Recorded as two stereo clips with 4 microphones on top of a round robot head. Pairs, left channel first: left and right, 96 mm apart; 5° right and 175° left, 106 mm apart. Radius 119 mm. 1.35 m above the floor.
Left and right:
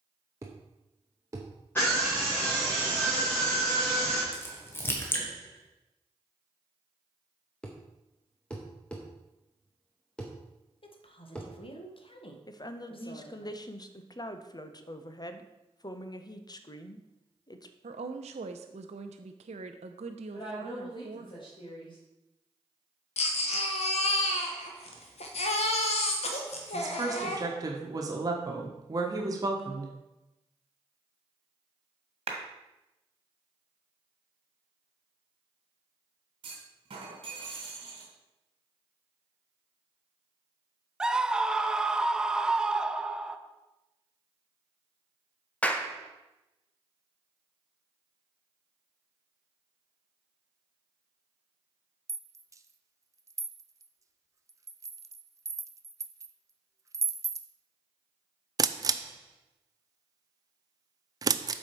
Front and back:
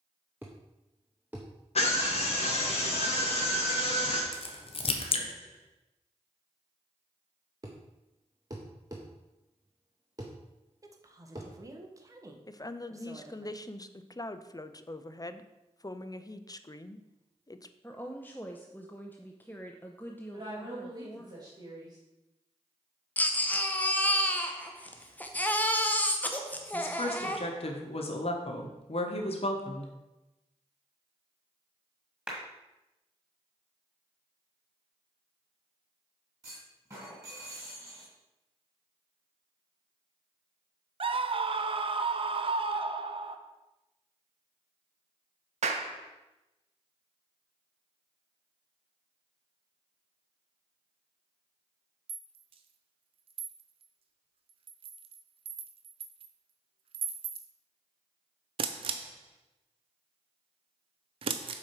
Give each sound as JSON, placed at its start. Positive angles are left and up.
{"t": 0.4, "sound": "a thud", "azimuth_deg": -110, "distance_m": 0.6}
{"t": 1.8, "sound": "a scream", "azimuth_deg": 15, "distance_m": 1.7}
{"t": 4.3, "sound": "a crack", "azimuth_deg": 20, "distance_m": 1.2}
{"t": 7.6, "sound": "a thud", "azimuth_deg": 155, "distance_m": 0.6}
{"t": 10.8, "sound": "a woman speaking", "azimuth_deg": 115, "distance_m": 1.3}
{"t": 12.5, "sound": "a woman speaking", "azimuth_deg": 50, "distance_m": 0.7}
{"t": 17.8, "sound": "a woman speaking", "azimuth_deg": -80, "distance_m": 0.5}
{"t": 20.3, "sound": "a woman speaking", "azimuth_deg": 125, "distance_m": 2.5}
{"t": 23.2, "sound": "a baby crying", "azimuth_deg": 70, "distance_m": 0.8}
{"t": 26.7, "sound": "a woman speaking", "azimuth_deg": -35, "distance_m": 1.2}
{"t": 32.3, "sound": "a clap", "azimuth_deg": -100, "distance_m": 1.7}
{"t": 36.4, "sound": "a clunk", "azimuth_deg": -115, "distance_m": 2.5}
{"t": 41.0, "sound": "a scream", "azimuth_deg": -170, "distance_m": 0.8}
{"t": 45.6, "sound": "a clap", "azimuth_deg": 165, "distance_m": 0.9}
{"t": 52.1, "sound": "a rattle", "azimuth_deg": -150, "distance_m": 0.6}
{"t": 58.6, "sound": "a camera shutter", "azimuth_deg": -145, "distance_m": 0.6}